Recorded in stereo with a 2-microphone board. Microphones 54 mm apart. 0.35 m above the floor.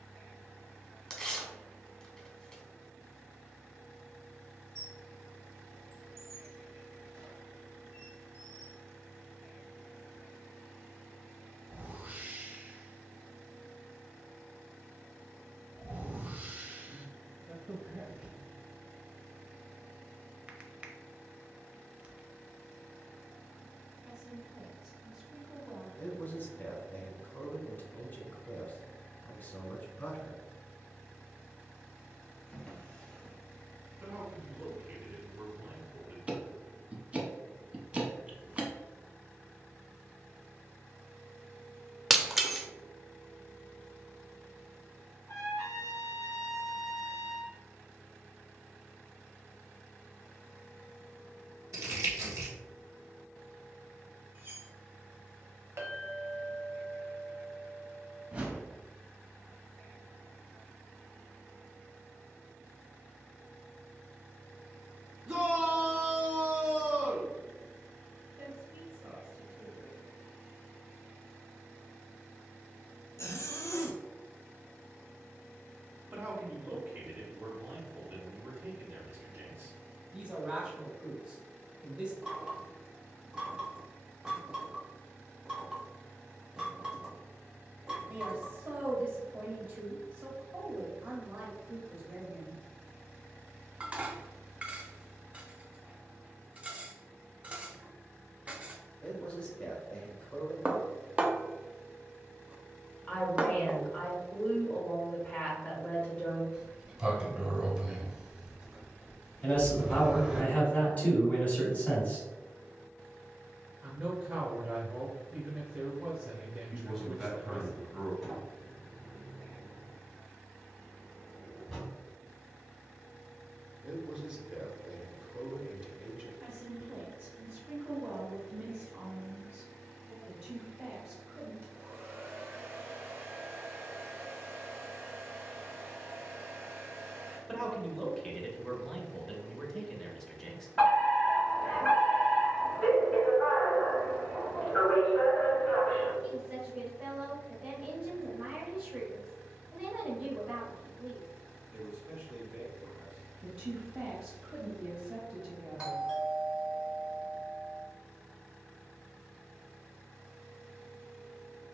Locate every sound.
1.1 s tearing paper: 10° left (ahead or behind), 1.0 m
4.8 s a squeak: 70° right (ahead or behind), 1.6 m
11.7 s a whoosh: 35° right (ahead or behind), 0.6 m
17.5 s a crack: 25° right (ahead or behind), 0.6 m
24.1 s a woman speaking: 10° right (ahead or behind), 0.8 m
26.0 s a man speaking: 40° left (ahead or behind), 1.0 m
32.5 s a drawer: 20° left (ahead or behind), 1.1 m
34.0 s a man speaking: 45° right (ahead or behind), 1.8 m
36.3 s ticking: 25° right (ahead or behind), 0.8 m
42.1 s breaking glass: 5° right (ahead or behind), 0.6 m
45.3 s a trumpet: 65° left (ahead or behind), 1.8 m
51.7 s crumpling: 85° right, 1.2 m
54.4 s cutlery clinking: 45° right (ahead or behind), 1.1 m
55.8 s a clink: 60° right (ahead or behind), 0.9 m
58.3 s a whoosh: 25° right (ahead or behind), 0.7 m
65.3 s a shout: 25° right (ahead or behind), 1.7 m
68.4 s a woman speaking: 50° right (ahead or behind), 1.8 m
73.2 s a zipper: 75° left (ahead or behind), 0.5 m
76.1 s a man speaking: 50° right (ahead or behind), 1.4 m
80.1 s a man speaking: 20° right (ahead or behind), 1.1 m
82.2 s knocking: 15° right (ahead or behind), 1.3 m
88.1 s a woman speaking: 40° right (ahead or behind), 1.4 m
93.8 s dishes clattering: 25° right (ahead or behind), 0.6 m
99.0 s a man speaking: 20° left (ahead or behind), 1.3 m
100.7 s dishes clattering: 25° right (ahead or behind), 0.5 m
103.1 s a woman speaking: 30° left (ahead or behind), 1.6 m
106.5 s a sliding door: 15° right (ahead or behind), 0.8 m
109.4 s a man speaking: 30° left (ahead or behind), 1.9 m
113.8 s a man speaking: 30° right (ahead or behind), 1.1 m
116.7 s a man speaking: centre (ahead or behind), 1.6 m
118.2 s a sliding door: 5° left (ahead or behind), 1.9 m
123.8 s a man speaking: 25° right (ahead or behind), 0.8 m
126.4 s a woman speaking: 35° right (ahead or behind), 0.9 m
130.3 s a woman speaking: 25° right (ahead or behind), 1.5 m
131.6 s a hair dryer: 45° right (ahead or behind), 1.0 m
137.5 s a man speaking: 5° left (ahead or behind), 0.9 m
140.8 s a fire alarm: 20° left (ahead or behind), 2.0 m
146.2 s a woman speaking: 25° right (ahead or behind), 1.1 m
151.7 s a man speaking: 45° right (ahead or behind), 1.4 m
153.4 s a woman speaking: 35° right (ahead or behind), 1.6 m
155.8 s a doorbell: 20° right (ahead or behind), 1.5 m